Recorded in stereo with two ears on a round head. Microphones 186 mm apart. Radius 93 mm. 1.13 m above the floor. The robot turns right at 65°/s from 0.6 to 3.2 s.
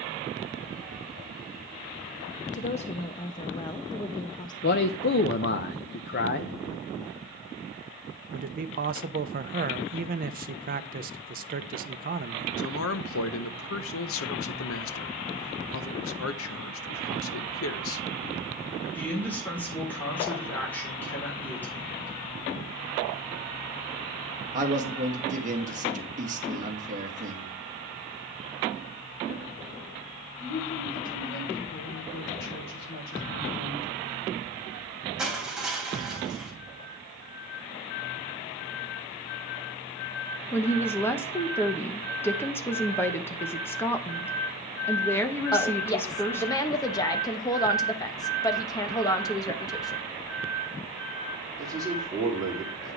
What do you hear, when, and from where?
2.5 s a woman speaking: 100° left, 0.5 m; by 4.5 s 145° left, 0.5 m
4.6 s a man speaking: 50° left (ahead or behind), 0.5 m
8.3 s a man speaking: 45° right (ahead or behind), 0.6 m
12.6 s a man speaking: 70° left (ahead or behind), 0.8 m
18.9 s a man speaking: 10° left (ahead or behind), 4 m
24.5 s a man speaking: 40° right (ahead or behind), 1.8 m
30.4 s a woman speaking: 50° left (ahead or behind), 4.5 m
35.2 s crushing: 5° right (ahead or behind), 3.5 m
40.5 s a woman speaking: 10° left (ahead or behind), 1.0 m
45.5 s a woman speaking: 20° left (ahead or behind), 1.1 m
51.6 s a man speaking: 20° right (ahead or behind), 3.5 m